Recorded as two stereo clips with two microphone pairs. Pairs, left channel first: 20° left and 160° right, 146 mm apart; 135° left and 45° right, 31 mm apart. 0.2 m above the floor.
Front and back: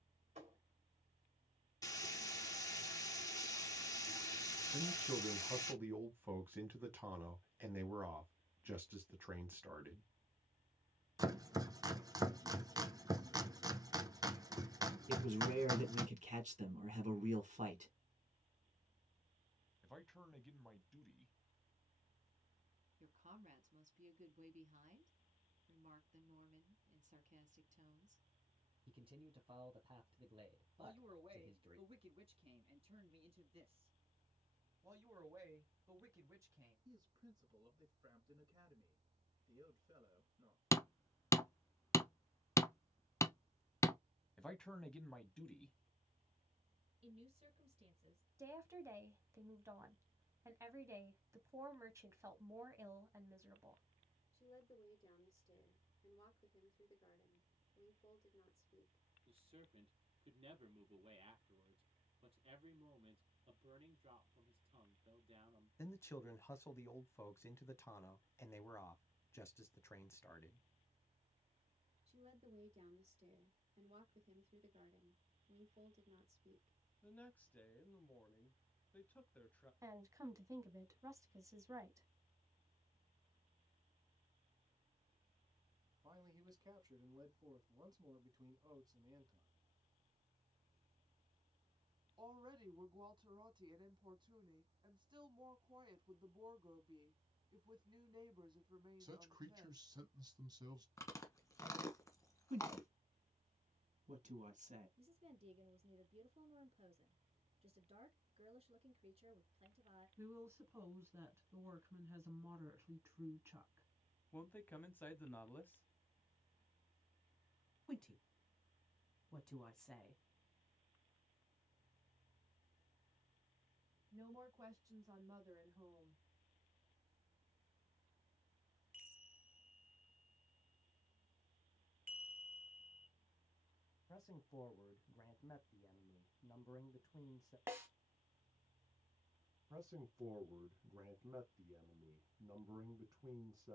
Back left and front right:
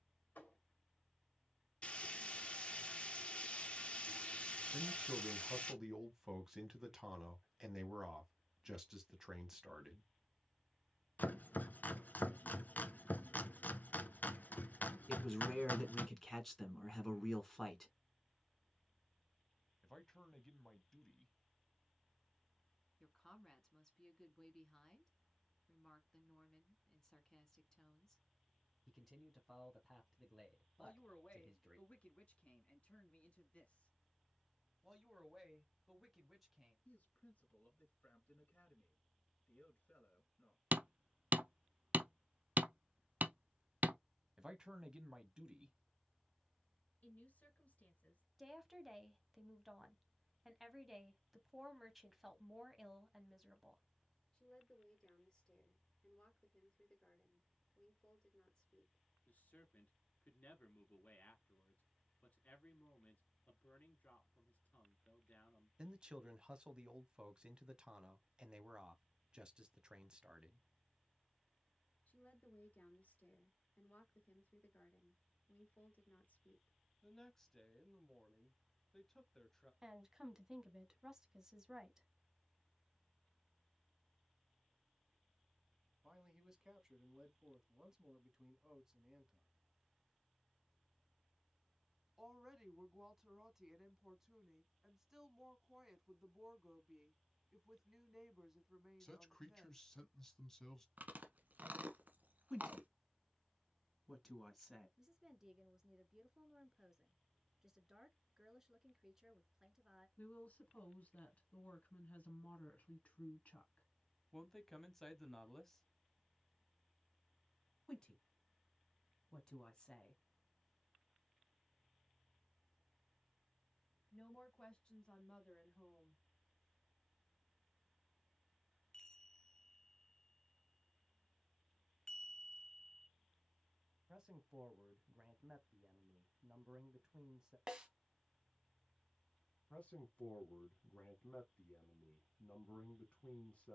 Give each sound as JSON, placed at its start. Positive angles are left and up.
{"t": 0.3, "sound": "a thud", "azimuth_deg": 160, "distance_m": 2.5}
{"t": 1.8, "sound": "frying", "azimuth_deg": 85, "distance_m": 2.0}
{"t": 4.7, "sound": "a man speaking", "azimuth_deg": -105, "distance_m": 1.7}
{"t": 11.2, "sound": "chopping", "azimuth_deg": 140, "distance_m": 0.9}
{"t": 15.1, "sound": "a man speaking", "azimuth_deg": -150, "distance_m": 2.5}
{"t": 19.8, "sound": "a man speaking", "azimuth_deg": 115, "distance_m": 1.0}
{"t": 23.0, "sound": "a woman speaking", "azimuth_deg": -155, "distance_m": 2.0}
{"t": 28.9, "sound": "a man speaking", "azimuth_deg": -145, "distance_m": 1.2}
{"t": 30.8, "sound": "a man speaking", "azimuth_deg": 165, "distance_m": 2.5}
{"t": 34.8, "sound": "a man speaking", "azimuth_deg": -135, "distance_m": 1.4}
{"t": 36.9, "sound": "a man speaking", "azimuth_deg": 150, "distance_m": 3.0}
{"t": 40.7, "sound": "hammering", "azimuth_deg": -50, "distance_m": 0.6}
{"t": 44.4, "sound": "a man speaking", "azimuth_deg": -60, "distance_m": 1.1}
{"t": 47.0, "sound": "a woman speaking", "azimuth_deg": 160, "distance_m": 3.0}
{"t": 48.4, "sound": "a woman speaking", "azimuth_deg": -135, "distance_m": 1.5}
{"t": 54.3, "sound": "a woman speaking", "azimuth_deg": 75, "distance_m": 2.5}
{"t": 59.3, "sound": "a man speaking", "azimuth_deg": 155, "distance_m": 2.5}
{"t": 65.8, "sound": "a man speaking", "azimuth_deg": -30, "distance_m": 1.0}
{"t": 72.1, "sound": "a woman speaking", "azimuth_deg": 165, "distance_m": 2.5}
{"t": 77.0, "sound": "a man speaking", "azimuth_deg": 85, "distance_m": 1.0}
{"t": 79.8, "sound": "a woman speaking", "azimuth_deg": -115, "distance_m": 1.4}
{"t": 86.0, "sound": "a man speaking", "azimuth_deg": -115, "distance_m": 1.8}
{"t": 92.2, "sound": "a woman speaking", "azimuth_deg": -125, "distance_m": 1.5}
{"t": 99.0, "sound": "a man speaking", "azimuth_deg": -175, "distance_m": 1.1}
{"t": 101.0, "sound": "chewing", "azimuth_deg": -50, "distance_m": 1.0}
{"t": 102.5, "sound": "a woman speaking", "azimuth_deg": -145, "distance_m": 2.5}
{"t": 105.0, "sound": "a woman speaking", "azimuth_deg": -120, "distance_m": 2.0}
{"t": 110.2, "sound": "a woman speaking", "azimuth_deg": 130, "distance_m": 2.5}
{"t": 114.3, "sound": "a man speaking", "azimuth_deg": 80, "distance_m": 1.1}
{"t": 117.9, "sound": "a woman speaking", "azimuth_deg": 105, "distance_m": 1.3}
{"t": 124.1, "sound": "a woman speaking", "azimuth_deg": 155, "distance_m": 1.2}
{"t": 128.9, "sound": "a chime", "azimuth_deg": -165, "distance_m": 0.5}
{"t": 134.1, "sound": "a man speaking", "azimuth_deg": -5, "distance_m": 1.0}
{"t": 137.7, "sound": "a snare drum", "azimuth_deg": -100, "distance_m": 1.5}
{"t": 139.7, "sound": "a man speaking", "azimuth_deg": 145, "distance_m": 2.0}